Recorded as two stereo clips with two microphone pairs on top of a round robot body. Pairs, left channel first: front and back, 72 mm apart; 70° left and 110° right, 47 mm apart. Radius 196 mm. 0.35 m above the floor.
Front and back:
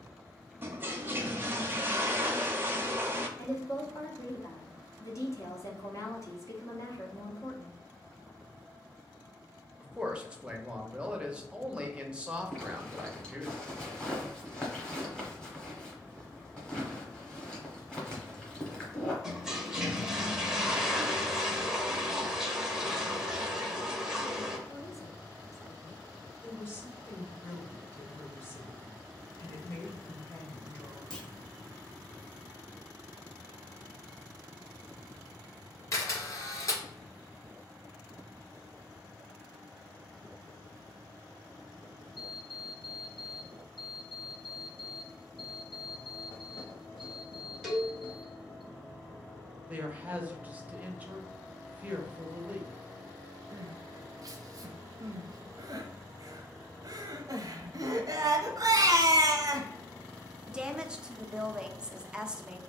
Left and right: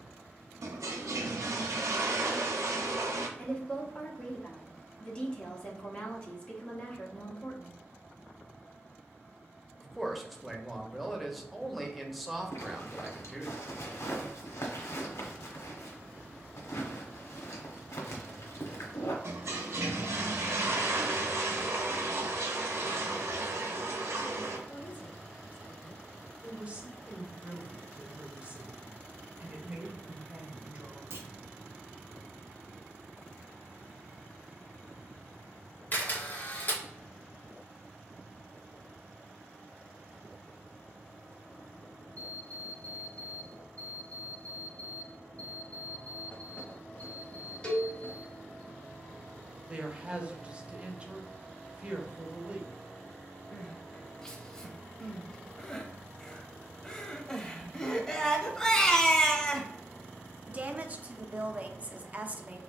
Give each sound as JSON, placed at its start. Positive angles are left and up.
{"t": 0.6, "sound": "a toilet flushing", "azimuth_deg": -120, "distance_m": 0.6}
{"t": 3.4, "sound": "a woman speaking", "azimuth_deg": 25, "distance_m": 1.7}
{"t": 9.8, "sound": "a man speaking", "azimuth_deg": 145, "distance_m": 1.1}
{"t": 12.5, "sound": "a zipper", "azimuth_deg": 85, "distance_m": 1.0}
{"t": 19.2, "sound": "a toilet flushing", "azimuth_deg": -95, "distance_m": 1.1}
{"t": 24.7, "sound": "a woman speaking", "azimuth_deg": 45, "distance_m": 1.1}
{"t": 26.4, "sound": "a woman speaking", "azimuth_deg": -60, "distance_m": 1.8}
{"t": 31.1, "sound": "a clunk", "azimuth_deg": -75, "distance_m": 0.8}
{"t": 35.9, "sound": "a camera shutter", "azimuth_deg": 40, "distance_m": 1.7}
{"t": 42.2, "sound": "an alarm clock", "azimuth_deg": 15, "distance_m": 0.8}
{"t": 47.6, "sound": "a cowbell", "azimuth_deg": 105, "distance_m": 1.5}
{"t": 49.7, "sound": "a man speaking", "azimuth_deg": -165, "distance_m": 1.1}
{"t": 53.5, "sound": "crying", "azimuth_deg": 145, "distance_m": 0.7}
{"t": 60.5, "sound": "a woman speaking", "azimuth_deg": -135, "distance_m": 0.8}